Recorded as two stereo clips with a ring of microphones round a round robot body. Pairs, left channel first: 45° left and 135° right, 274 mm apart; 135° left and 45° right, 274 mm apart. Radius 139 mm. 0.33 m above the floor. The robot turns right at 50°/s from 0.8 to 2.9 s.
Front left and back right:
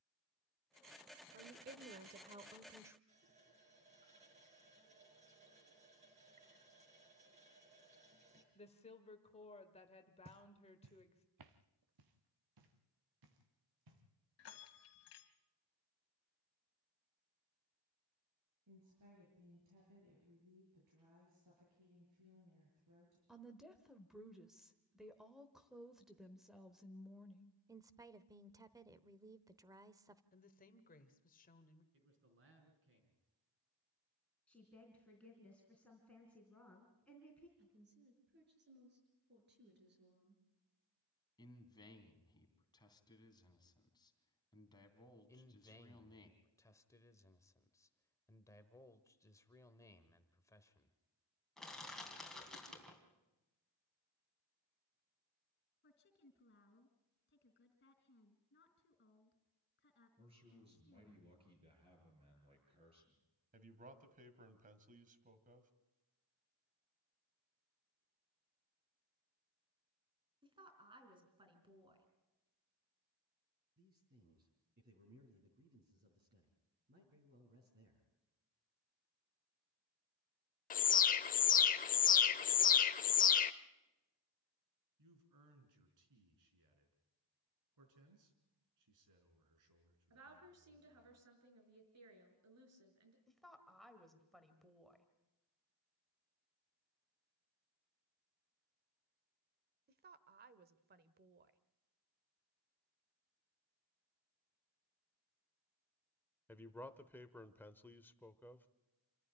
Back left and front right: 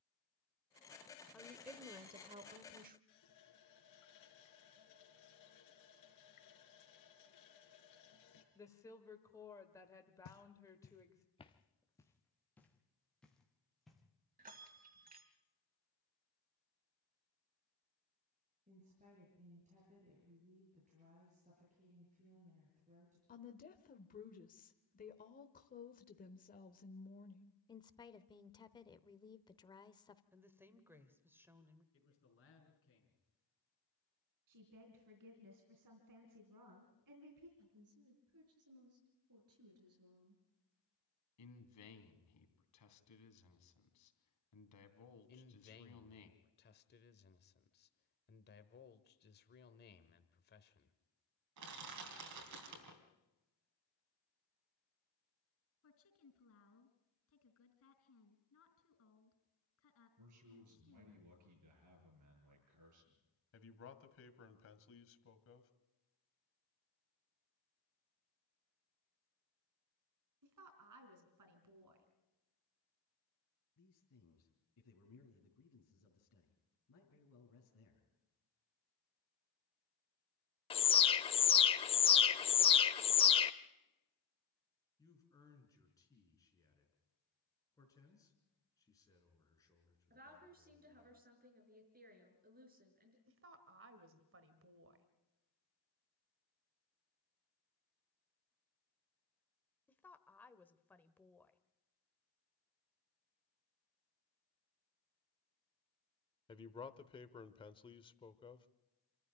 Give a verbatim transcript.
Are you ignorant of how uncontrollable the silver cord that had bound her to existence? Inspired the intended, it relieved the dry, suffocating feeling in her throat. On the death of Brutus, they all clothed themselves in mourning. In spite of being tepid, it relieved the dry, suffocating. And the same grace was shown in. It was the land of Canaan. She begged forgiveness for some fancied wrong, and they people considered the purchase a most fortuitous one. In vain he protested his innocence and divulged in his vain real name. He protested his innocence and divulged his real name and profession. For chicken pulao, take a good fat hen, not too old, cut up. Mercer was mighty lucky to have a man like Carson. Have you brought the paper and pencil you spoke of? He thought I was a funny boy. These things, if they were merely the grievances of the study, might very well rest there. You've earned your tea, she added. Hortense, she said over her shoulder. About her seemed to hover something of the ethereal, elusive, and he thought I was a funny boy. He thought I was a funny boy. Have you brought the paper and pencil you spoke of?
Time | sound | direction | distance
1.3 | a woman speaking | 140° right | 1.0 m
3.1 | a running tap | 160° left | 4 m
8.6 | a woman speaking | 70° left | 1.4 m
10.2 | footsteps | 155° left | 0.8 m
14.4 | a bell | 15° left | 1.6 m
18.7 | a woman speaking | 110° right | 7 m
23.3 | a woman speaking | 140° left | 1.1 m
27.7 | a woman speaking | 175° left | 0.8 m
30.3 | a woman speaking | 30° left | 1.6 m
31.9 | a man speaking | straight behind | 5 m
34.5 | a woman speaking | 40° right | 3 m
37.6 | a woman speaking | 80° right | 6 m
41.4 | a man speaking | 120° left | 3 m
45.3 | a man speaking | 115° left | 1.1 m
51.6 | crushing | 45° right | 3 m
55.8 | a woman speaking | 95° left | 4.5 m
60.2 | a man speaking | 65° right | 7.5 m
63.5 | a man speaking | 165° left | 1.9 m
70.4 | a woman speaking | 60° right | 3.5 m
73.8 | a man speaking | 170° left | 4 m
80.7 | an alarm | 80° left | 0.7 m
85.0 | a man speaking | 145° right | 4.5 m
90.1 | a woman speaking | 105° right | 5 m
93.3 | a woman speaking | 45° right | 1.8 m
99.9 | a woman speaking | 145° right | 1.0 m
106.5 | a man speaking | 115° left | 0.8 m